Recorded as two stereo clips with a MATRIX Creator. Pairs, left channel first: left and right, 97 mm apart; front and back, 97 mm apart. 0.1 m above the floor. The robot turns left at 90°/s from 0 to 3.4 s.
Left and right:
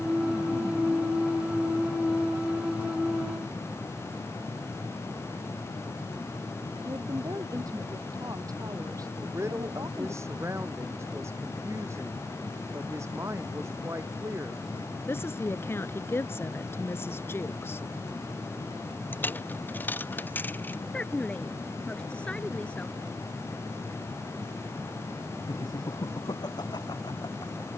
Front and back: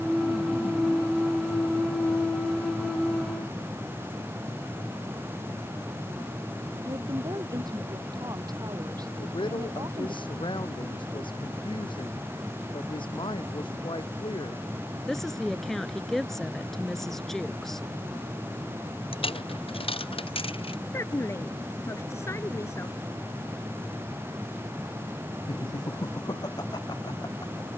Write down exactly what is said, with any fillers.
I've been very intimate with Tom Towers. The riddle of his surroundings was confusing, but his mind was quite clear. This is the account he gives of it to Missus Jukes. Certainly. Most decidedly so.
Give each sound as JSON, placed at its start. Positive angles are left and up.
{"t": 6.8, "sound": "a woman speaking", "azimuth_deg": -135}
{"t": 9.2, "sound": "a woman speaking", "azimuth_deg": -30}
{"t": 15.1, "sound": "a woman speaking", "azimuth_deg": 80}
{"t": 19.1, "sound": "a dropped coin", "azimuth_deg": 20}
{"t": 20.9, "sound": "a woman speaking", "azimuth_deg": 25}
{"t": 25.5, "sound": "laughter", "azimuth_deg": 45}